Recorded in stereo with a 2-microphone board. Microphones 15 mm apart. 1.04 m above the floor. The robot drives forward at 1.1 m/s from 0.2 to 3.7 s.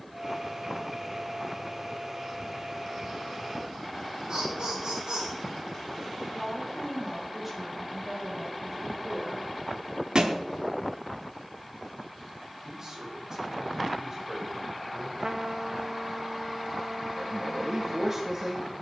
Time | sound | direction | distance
4.3 | laughter | 55° right (ahead or behind) | 4.5 m
6.3 | a woman speaking | 5° right (ahead or behind) | 3.5 m
10.2 | a thud | 60° right (ahead or behind) | 1.1 m
12.6 | a man speaking | 30° right (ahead or behind) | 4.5 m
15.2 | a trumpet | 25° right (ahead or behind) | 0.5 m
17.2 | a man speaking | 40° right (ahead or behind) | 1.9 m